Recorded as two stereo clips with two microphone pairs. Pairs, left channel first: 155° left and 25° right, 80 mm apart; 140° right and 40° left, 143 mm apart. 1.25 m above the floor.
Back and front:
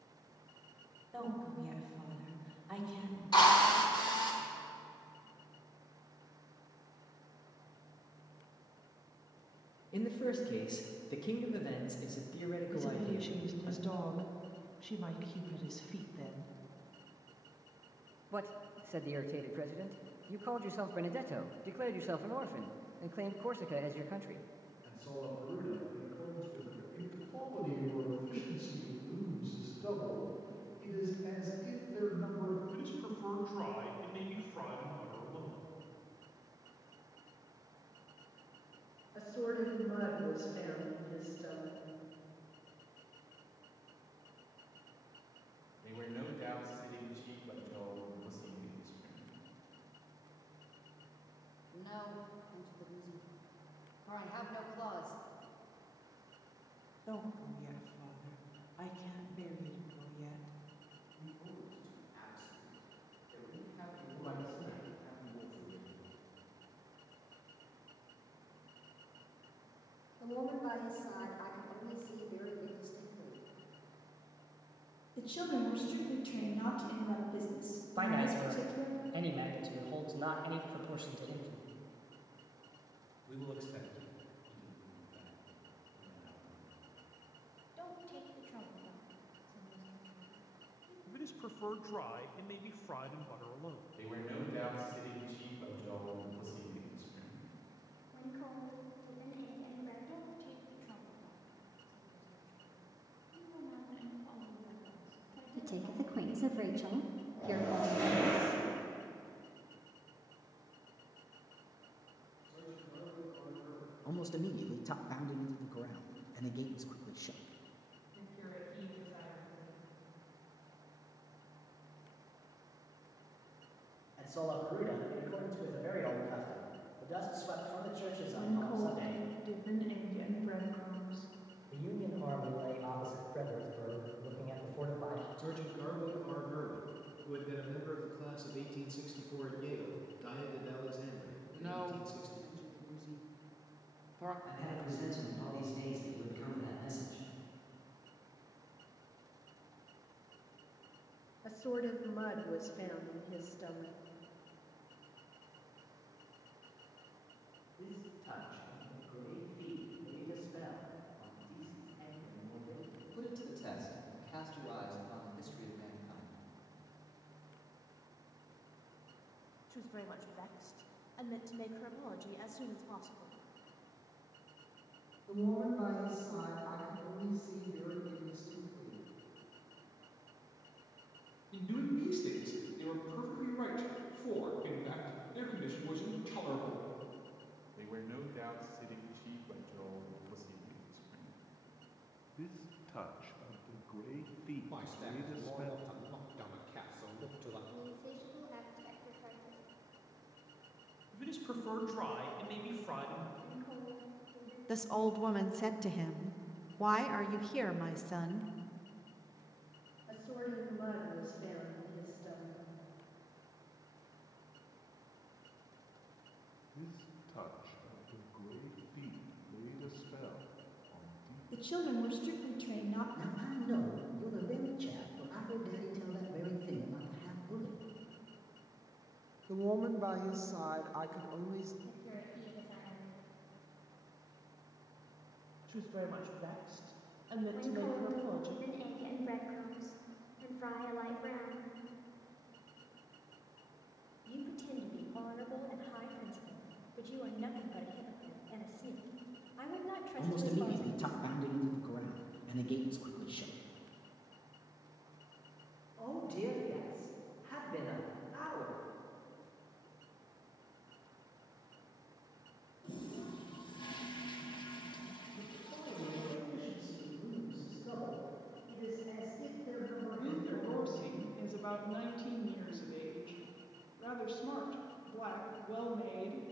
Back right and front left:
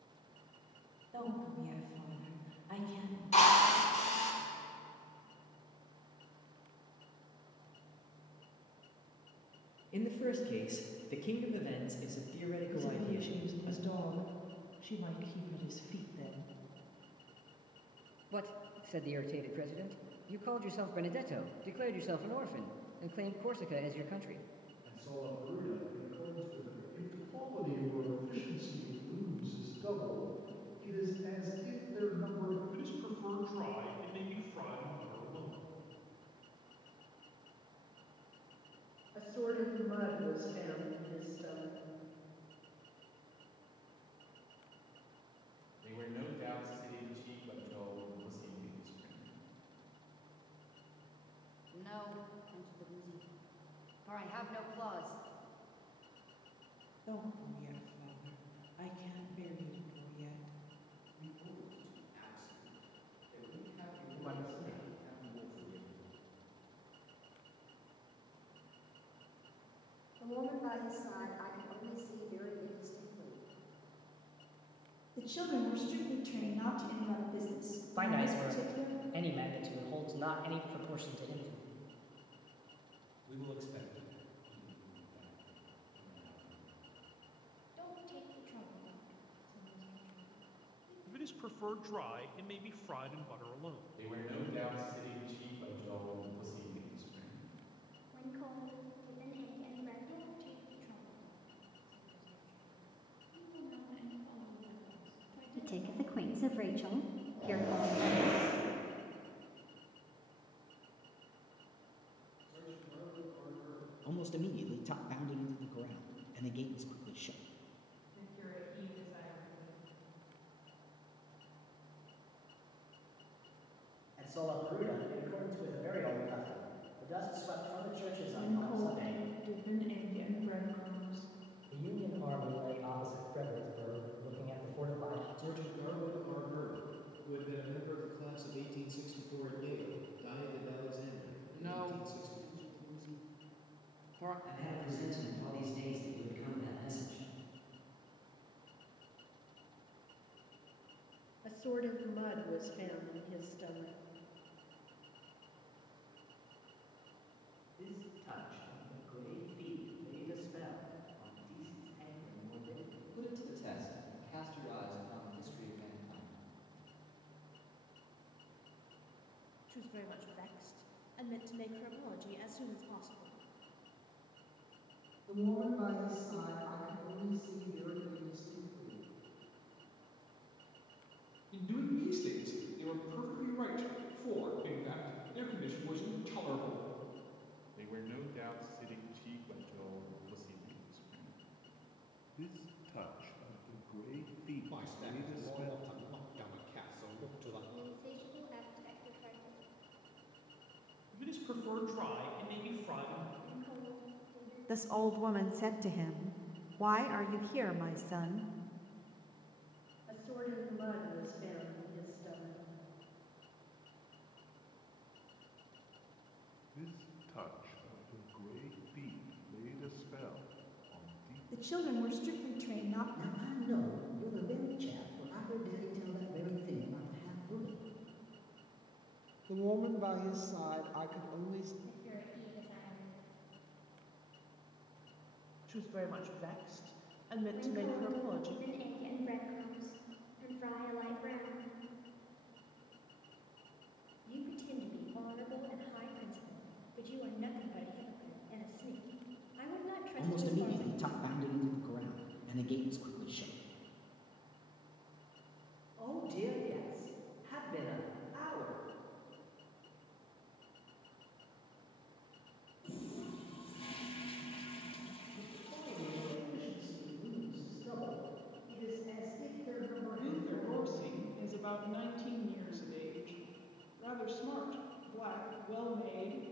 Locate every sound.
1.1 s a woman speaking: 60° left, 2.5 m
3.3 s a drill: 175° right, 1.5 m
9.9 s a man speaking: 170° right, 1.2 m
12.7 s a woman speaking: 120° right, 1.2 m
18.3 s a man speaking: 40° left, 0.6 m
24.8 s a man speaking: 90° left, 4 m
26.9 s a man speaking: 95° left, 4.5 m
32.6 s a man speaking: 85° left, 3 m
39.1 s a woman speaking: 115° left, 4.5 m
45.8 s a man speaking: 105° left, 3.5 m
51.7 s a woman speaking: 135° left, 1.1 m
57.1 s a woman speaking: 145° right, 1.2 m
61.1 s a man speaking: 165° right, 4 m
64.2 s a man speaking: 120° left, 1.2 m
70.2 s a woman speaking: 145° left, 2 m
75.2 s a woman speaking: 155° left, 1.6 m
78.0 s a man speaking: 15° right, 1.4 m
83.3 s a man speaking: 80° left, 2.5 m
87.8 s a woman speaking: 135° right, 1.6 m
91.1 s a man speaking: 125° left, 0.5 m
94.0 s a man speaking: 95° left, 3.5 m
98.1 s a woman speaking: 115° left, 2 m
100.1 s a woman speaking: 145° right, 2 m
105.6 s a woman speaking: 65° right, 0.7 m
107.4 s a zipper: 95° left, 3.5 m
112.5 s a man speaking: 135° left, 3.5 m
114.0 s a man speaking: 165° right, 0.7 m
118.1 s a woman speaking: 155° left, 5 m
124.2 s a man speaking: 105° left, 3.5 m
128.3 s a woman speaking: 170° left, 1.9 m
131.7 s a man speaking: 85° left, 4 m
135.4 s a man speaking: 135° right, 1.8 m
141.5 s a woman speaking: 55° left, 1.6 m
144.4 s a man speaking: 160° right, 5 m
151.4 s a woman speaking: 155° right, 1.0 m
157.8 s a man speaking: 125° left, 3.5 m
163.2 s a man speaking: straight behind, 3 m
169.7 s a woman speaking: 155° right, 0.8 m
175.3 s a woman speaking: 90° left, 4 m
181.5 s a man speaking: 165° left, 1.9 m
187.8 s a man speaking: 35° left, 1.2 m
192.4 s a man speaking: 125° right, 0.7 m
194.7 s a man speaking: 45° left, 0.9 m
197.7 s a woman speaking: 35° left, 1.9 m
201.1 s a man speaking: 70° left, 1.4 m
203.4 s a woman speaking: 85° left, 3 m
204.7 s a woman speaking: 85° left, 0.5 m
210.1 s a woman speaking: 140° left, 3 m
216.7 s a man speaking: 140° left, 1.0 m
221.5 s a woman speaking: 145° left, 0.9 m
223.2 s a man speaking: 70° left, 2.5 m
229.5 s a woman speaking: 25° left, 0.7 m
231.8 s a woman speaking: 175° left, 1.6 m
235.7 s a woman speaking: 40° right, 0.9 m
237.5 s a woman speaking: 150° right, 1.7 m
244.3 s a woman speaking: 150° right, 1.6 m
250.2 s a man speaking: 165° left, 1.3 m
256.0 s a man speaking: 85° left, 3 m
262.8 s a toilet flushing: 170° left, 0.7 m
265.4 s a man speaking: 160° left, 2.5 m
270.1 s a woman speaking: 170° left, 1.6 m